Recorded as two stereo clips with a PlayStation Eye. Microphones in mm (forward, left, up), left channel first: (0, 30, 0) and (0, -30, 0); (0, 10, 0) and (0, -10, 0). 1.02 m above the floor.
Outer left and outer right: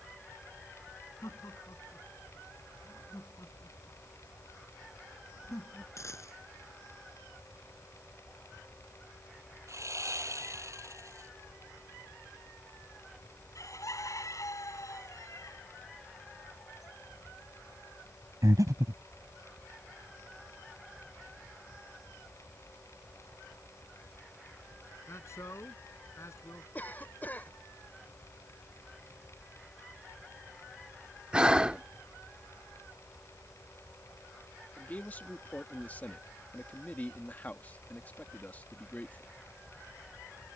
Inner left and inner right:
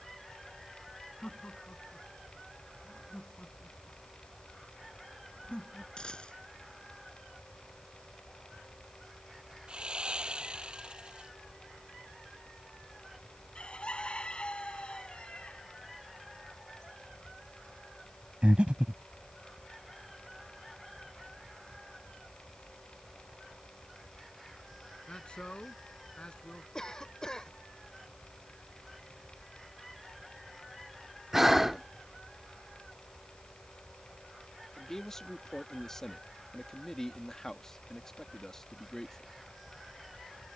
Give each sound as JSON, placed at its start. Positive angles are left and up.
{"t": 1.2, "sound": "laughter", "side_deg": 80}
{"t": 6.0, "sound": "a dropped coin", "side_deg": 55}
{"t": 9.7, "sound": "sawing", "side_deg": -60}
{"t": 13.6, "sound": "a bird", "side_deg": 70}
{"t": 18.4, "sound": "breathing", "side_deg": -75}
{"t": 25.1, "sound": "a man speaking", "side_deg": 55}
{"t": 26.8, "sound": "a cough", "side_deg": 30}
{"t": 31.3, "sound": "breathing", "side_deg": -15}
{"t": 34.8, "sound": "a man speaking", "side_deg": 30}